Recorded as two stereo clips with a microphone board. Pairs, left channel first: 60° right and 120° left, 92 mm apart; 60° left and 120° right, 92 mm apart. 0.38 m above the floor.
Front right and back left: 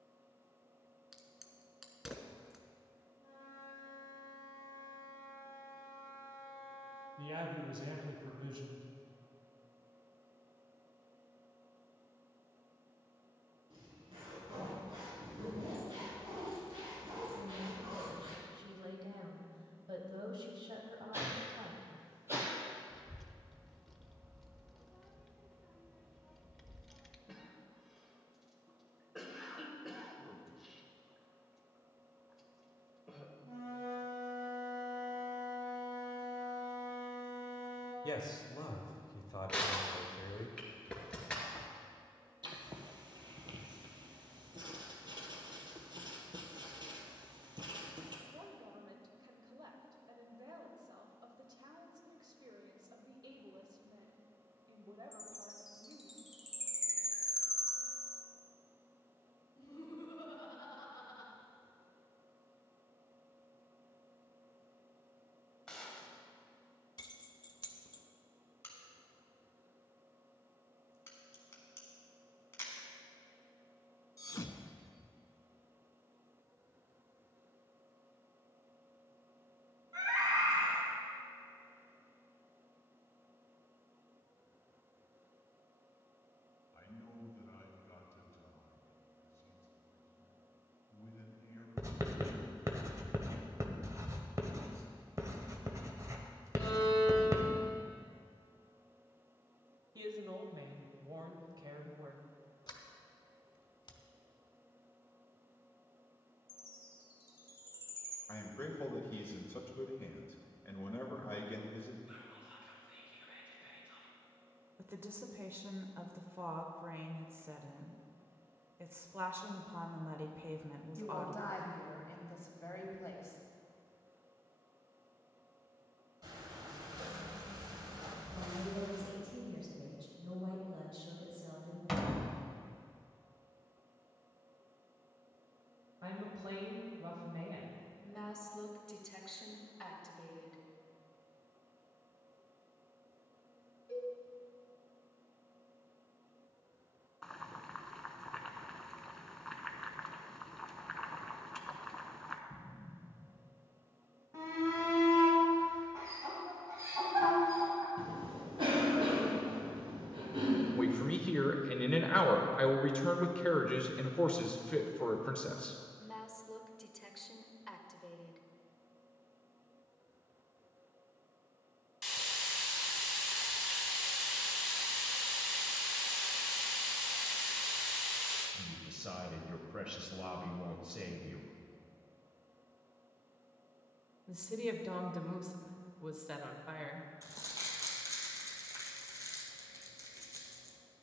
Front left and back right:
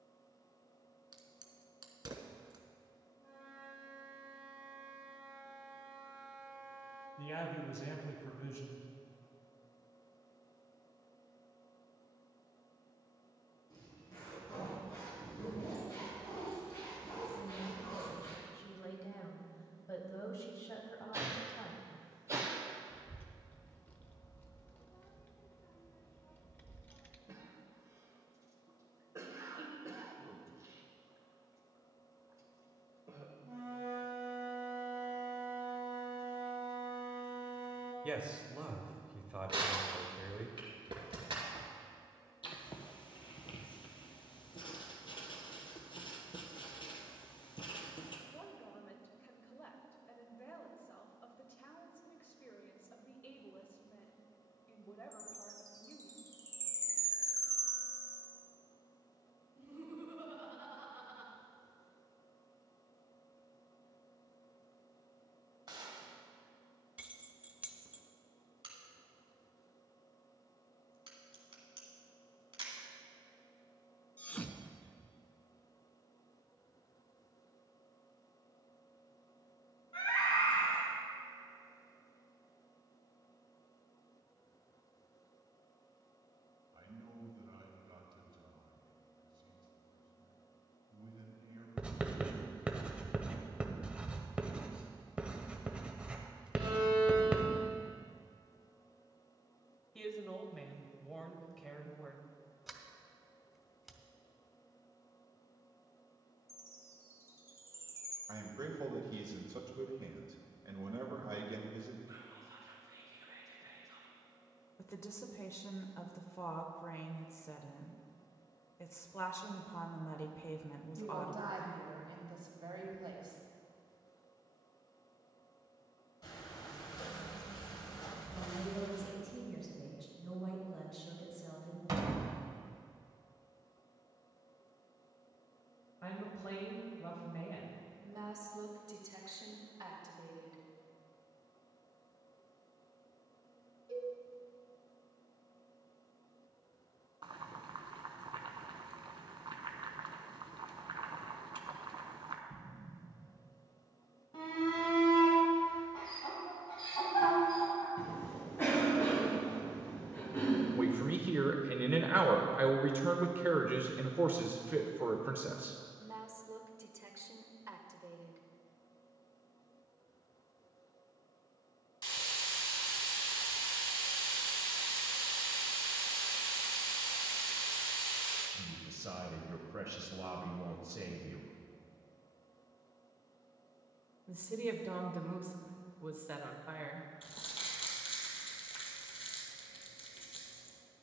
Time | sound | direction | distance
1.1 | a crack | 155° right | 1.0 m
3.2 | a flute | 165° left | 3 m
7.2 | a man speaking | 115° left | 1.8 m
13.7 | a zipper | 100° left | 4.5 m
17.3 | a woman speaking | 110° left | 1.9 m
21.1 | a whoosh | straight behind | 1.9 m
22.9 | a child speaking | 25° left | 0.6 m
27.3 | a cough | 155° right | 1.5 m
33.4 | a flute | straight behind | 1.8 m
38.0 | a man speaking | 50° right | 1.1 m
39.5 | crushing | 140° right | 2 m
42.4 | writing | 85° left | 1.5 m
48.3 | a woman speaking | 120° left | 1.4 m
55.1 | a chime | 160° right | 0.8 m
59.6 | laughter | 75° right | 1.9 m
65.7 | a gunshot | 140° right | 1.4 m
67.0 | keys jangling | 50° right | 0.7 m
68.6 | a crack | 120° right | 2 m
74.2 | a thud | 10° right | 0.7 m
79.9 | a scream | 80° left | 3 m
86.7 | a man speaking | 115° right | 1.8 m
91.8 | writing | 165° left | 1.0 m
96.6 | a violin | 115° right | 2.5 m
100.0 | a woman speaking | 145° left | 1.3 m
102.7 | a sliding door | 30° right | 1.0 m
106.5 | a chime | 85° right | 1.7 m
108.3 | a man speaking | 115° right | 1.1 m
112.1 | whispering | 165° right | 4.5 m
114.8 | a woman speaking | 85° left | 1.0 m
121.0 | a woman speaking | 115° right | 1.8 m
126.2 | breathing | 90° left | 1.4 m
128.3 | a woman speaking | 145° left | 4.5 m
131.9 | a door slam | 150° right | 1.4 m
136.0 | a woman speaking | 110° left | 2 m
138.0 | a woman speaking | 145° right | 2 m
143.9 | a cowbell | 125° right | 2 m
147.2 | boiling | 145° right | 0.8 m
152.5 | an explosion | 120° right | 1.6 m
154.3 | a shout | 70° left | 2 m
158.0 | a cough | 125° left | 2.5 m
160.8 | a man speaking | 115° right | 0.8 m
166.0 | a woman speaking | 145° right | 1.0 m
172.0 | frying | 30° left | 2.5 m
178.5 | a man speaking | 165° right | 1.4 m
184.3 | a woman speaking | 165° right | 1.0 m
187.2 | crumpling | 65° left | 1.8 m